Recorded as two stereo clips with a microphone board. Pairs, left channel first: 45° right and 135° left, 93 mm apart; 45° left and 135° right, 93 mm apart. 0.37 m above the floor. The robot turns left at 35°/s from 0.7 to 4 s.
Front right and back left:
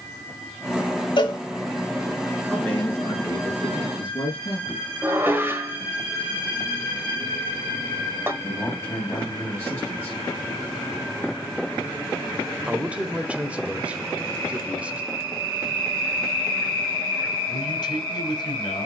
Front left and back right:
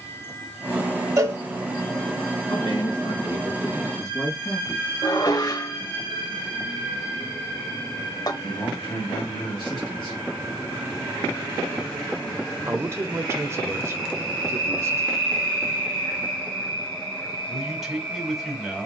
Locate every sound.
1.2 s a cowbell: 75° right, 1.1 m; by 1.4 s 85° right, 1.1 m
2.5 s a man speaking: 40° left, 4 m; by 4.9 s 15° right, 4 m
5.0 s dishes clattering: 75° left, 1.1 m
8.4 s a man speaking: 10° left, 2.5 m
12.7 s a man speaking: 160° right, 1.2 m
17.5 s a man speaking: 50° right, 2.5 m